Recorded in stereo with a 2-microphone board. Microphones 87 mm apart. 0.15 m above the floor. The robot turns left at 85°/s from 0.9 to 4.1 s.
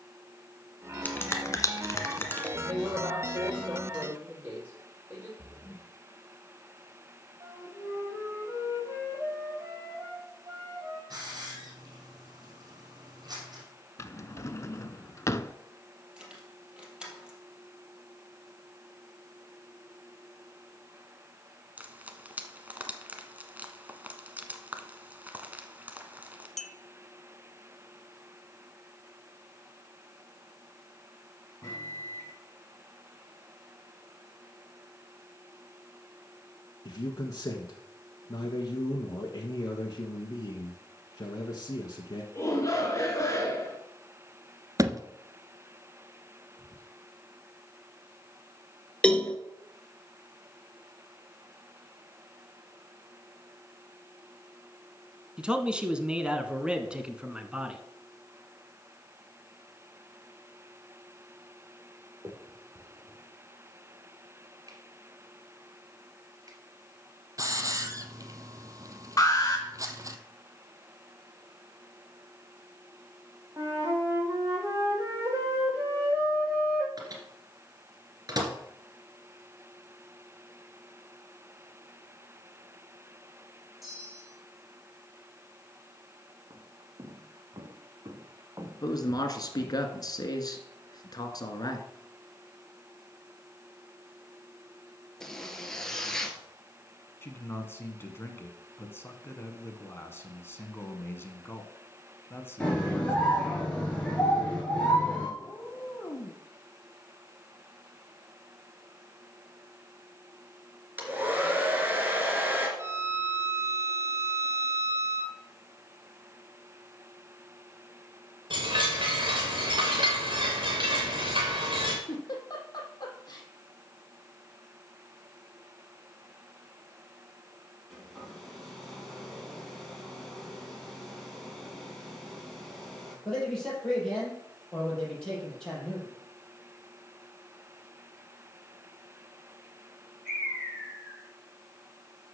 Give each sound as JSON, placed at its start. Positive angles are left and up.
{"t": 1.1, "sound": "a finger snap", "side_deg": 20, "distance_m": 1.4}
{"t": 2.6, "sound": "a man speaking", "azimuth_deg": -30, "distance_m": 6.0}
{"t": 5.4, "sound": "a splash", "side_deg": -15, "distance_m": 4.0}
{"t": 7.4, "sound": "a flute", "side_deg": -45, "distance_m": 5.0}
{"t": 11.1, "sound": "a hiss", "side_deg": -50, "distance_m": 4.5}
{"t": 14.0, "sound": "a drawer", "side_deg": 35, "distance_m": 0.5}
{"t": 16.2, "sound": "keys jangling", "side_deg": -10, "distance_m": 2.5}
{"t": 21.8, "sound": "frying", "side_deg": -20, "distance_m": 1.1}
{"t": 26.6, "sound": "a clink", "side_deg": 0, "distance_m": 0.6}
{"t": 31.6, "sound": "a microwave", "side_deg": 30, "distance_m": 5.0}
{"t": 36.9, "sound": "a man speaking", "side_deg": 45, "distance_m": 1.4}
{"t": 42.3, "sound": "a shout", "side_deg": 35, "distance_m": 2.5}
{"t": 44.8, "sound": "a thud", "side_deg": -40, "distance_m": 0.7}
{"t": 46.6, "sound": "whispering", "side_deg": 20, "distance_m": 3.0}
{"t": 49.0, "sound": "a cowbell", "side_deg": 10, "distance_m": 1.4}
{"t": 55.4, "sound": "a man speaking", "side_deg": -10, "distance_m": 1.2}
{"t": 62.2, "sound": "a finger snap", "side_deg": -45, "distance_m": 3.0}
{"t": 67.4, "sound": "a hiss", "side_deg": -40, "distance_m": 1.0}
{"t": 69.2, "sound": "an alarm", "side_deg": 35, "distance_m": 2.5}
{"t": 73.6, "sound": "a flute", "side_deg": -30, "distance_m": 3.0}
{"t": 77.0, "sound": "a microwave", "side_deg": -45, "distance_m": 2.5}
{"t": 83.8, "sound": "a bell", "side_deg": 0, "distance_m": 5.0}
{"t": 86.5, "sound": "footsteps", "side_deg": -60, "distance_m": 1.9}
{"t": 88.8, "sound": "a man speaking", "side_deg": 50, "distance_m": 1.6}
{"t": 95.2, "sound": "a zipper", "side_deg": 5, "distance_m": 1.6}
{"t": 97.2, "sound": "a man speaking", "side_deg": 25, "distance_m": 1.3}
{"t": 102.6, "sound": "a scream", "side_deg": 10, "distance_m": 2.0}
{"t": 105.4, "sound": "a cat meowing", "side_deg": 40, "distance_m": 2.0}
{"t": 111.0, "sound": "a hair dryer", "side_deg": -20, "distance_m": 2.0}
{"t": 112.8, "sound": "a violin", "side_deg": -30, "distance_m": 0.7}
{"t": 118.5, "sound": "a chime", "side_deg": -70, "distance_m": 2.5}
{"t": 122.1, "sound": "a giggle", "side_deg": 50, "distance_m": 2.5}
{"t": 127.9, "sound": "a hair dryer", "side_deg": 5, "distance_m": 5.0}
{"t": 133.2, "sound": "a man speaking", "side_deg": 5, "distance_m": 6.0}
{"t": 140.2, "sound": "a bird", "side_deg": 0, "distance_m": 5.5}